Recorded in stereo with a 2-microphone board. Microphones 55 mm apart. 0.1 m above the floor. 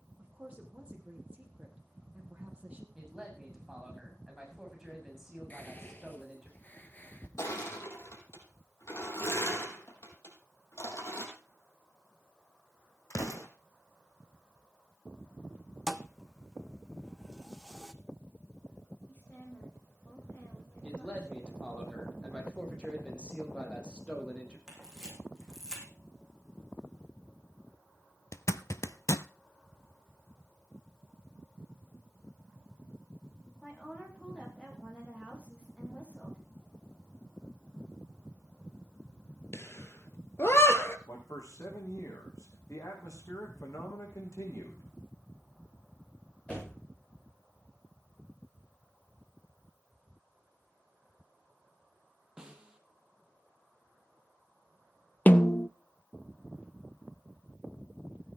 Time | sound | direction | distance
0.2 | a woman speaking | 20° right (ahead or behind) | 3.5 m
3.0 | a man speaking | 5° right (ahead or behind) | 8.5 m
5.5 | whispering | 30° left (ahead or behind) | 1.8 m
7.4 | crushing | 65° left (ahead or behind) | 5 m
13.1 | an explosion | 75° left (ahead or behind) | 2.5 m
15.9 | a thud | 5° left (ahead or behind) | 0.8 m
19.1 | a woman speaking | 35° left (ahead or behind) | 8.5 m
20.8 | a man speaking | 20° left (ahead or behind) | 4.5 m
24.7 | a camera shutter | 5° left (ahead or behind) | 7 m
28.3 | a zipper | 65° left (ahead or behind) | 0.6 m
33.6 | a woman speaking | 20° left (ahead or behind) | 7 m
39.5 | laughter | 50° left (ahead or behind) | 2.0 m
41.1 | a man speaking | 80° left | 5.5 m
46.5 | a door slam | 20° left (ahead or behind) | 7 m
52.4 | a snare drum | 15° right (ahead or behind) | 2 m
55.3 | a snare drum | 30° left (ahead or behind) | 0.6 m